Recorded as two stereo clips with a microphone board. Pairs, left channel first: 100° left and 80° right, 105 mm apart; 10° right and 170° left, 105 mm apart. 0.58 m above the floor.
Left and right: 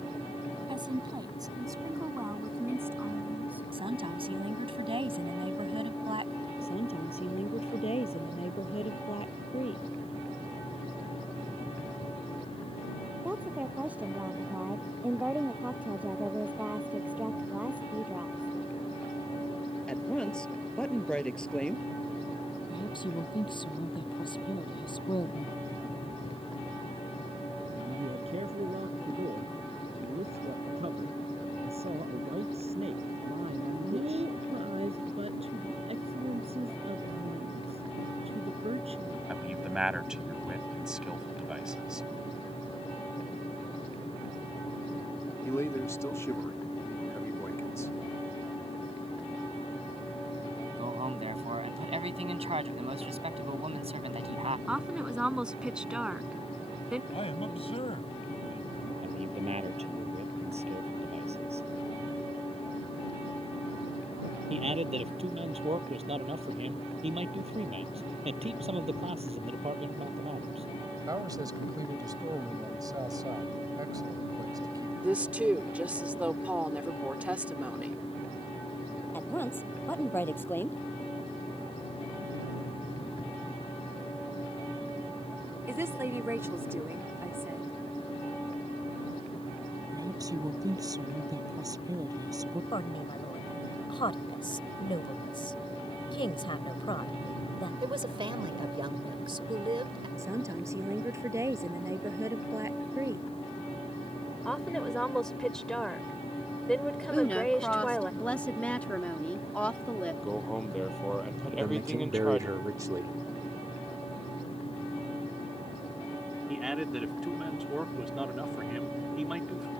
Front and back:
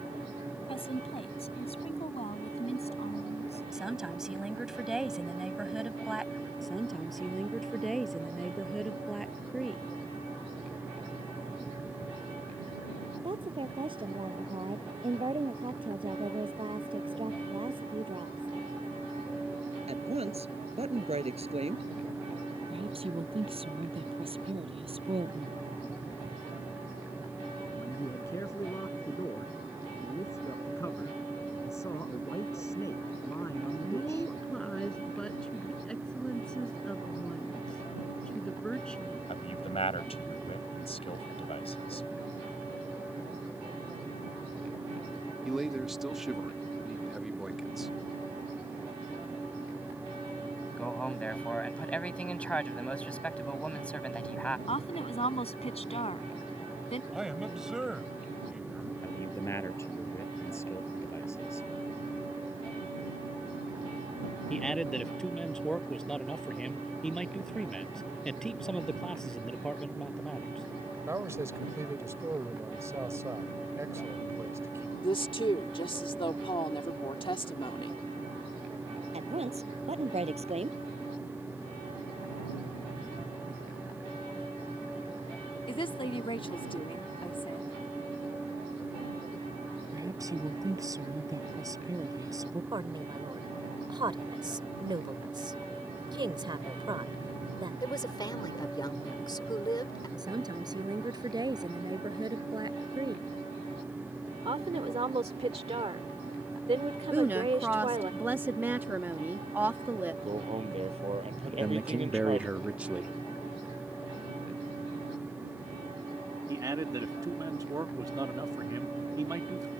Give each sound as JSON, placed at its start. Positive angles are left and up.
{"t": 0.7, "sound": "a woman speaking", "azimuth_deg": -40}
{"t": 3.7, "sound": "a woman speaking", "azimuth_deg": -105}
{"t": 6.6, "sound": "a woman speaking", "azimuth_deg": 80}
{"t": 13.2, "sound": "a woman speaking", "azimuth_deg": -155}
{"t": 19.9, "sound": "a woman speaking", "azimuth_deg": 180}
{"t": 22.7, "sound": "a woman speaking", "azimuth_deg": 140}
{"t": 27.8, "sound": "a man speaking", "azimuth_deg": -75}
{"t": 33.8, "sound": "a woman speaking", "azimuth_deg": -95}
{"t": 39.3, "sound": "a man speaking", "azimuth_deg": 5}
{"t": 45.5, "sound": "a man speaking", "azimuth_deg": 85}
{"t": 50.8, "sound": "a man speaking", "azimuth_deg": -90}
{"t": 54.7, "sound": "a woman speaking", "azimuth_deg": 0}
{"t": 57.1, "sound": "a man speaking", "azimuth_deg": 85}
{"t": 59.0, "sound": "a man speaking", "azimuth_deg": -75}
{"t": 64.5, "sound": "a man speaking", "azimuth_deg": -95}
{"t": 71.1, "sound": "a man speaking", "azimuth_deg": -130}
{"t": 75.0, "sound": "a woman speaking", "azimuth_deg": -5}
{"t": 79.1, "sound": "a woman speaking", "azimuth_deg": 170}
{"t": 85.7, "sound": "a woman speaking", "azimuth_deg": -20}
{"t": 89.9, "sound": "a woman speaking", "azimuth_deg": -135}
{"t": 92.7, "sound": "a woman speaking", "azimuth_deg": 130}
{"t": 97.8, "sound": "a woman speaking", "azimuth_deg": -55}
{"t": 100.2, "sound": "a woman speaking", "azimuth_deg": -140}
{"t": 104.5, "sound": "a woman speaking", "azimuth_deg": -175}
{"t": 107.1, "sound": "a woman speaking", "azimuth_deg": 145}
{"t": 110.2, "sound": "a man speaking", "azimuth_deg": -175}
{"t": 111.6, "sound": "a man speaking", "azimuth_deg": -115}
{"t": 116.5, "sound": "a man speaking", "azimuth_deg": -160}